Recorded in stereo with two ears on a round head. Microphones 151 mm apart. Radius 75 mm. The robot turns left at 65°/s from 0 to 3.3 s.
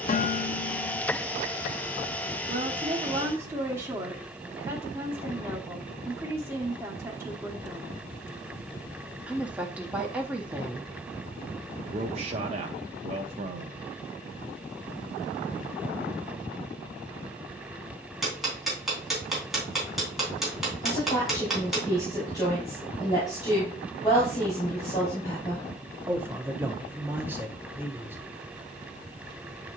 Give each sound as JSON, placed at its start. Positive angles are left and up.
{"t": 0.1, "sound": "dishes clattering", "azimuth_deg": 135, "distance_m": 0.9}
{"t": 2.5, "sound": "a woman speaking", "azimuth_deg": -105, "distance_m": 1.1}
{"t": 9.3, "sound": "a woman speaking", "side_deg": -10, "distance_m": 1.0}
{"t": 11.8, "sound": "a man speaking", "side_deg": -35, "distance_m": 0.7}
{"t": 18.2, "sound": "ticking", "side_deg": 0, "distance_m": 3.0}
{"t": 20.8, "sound": "a woman speaking", "side_deg": 20, "distance_m": 3.0}
{"t": 26.1, "sound": "a man speaking", "side_deg": -10, "distance_m": 1.3}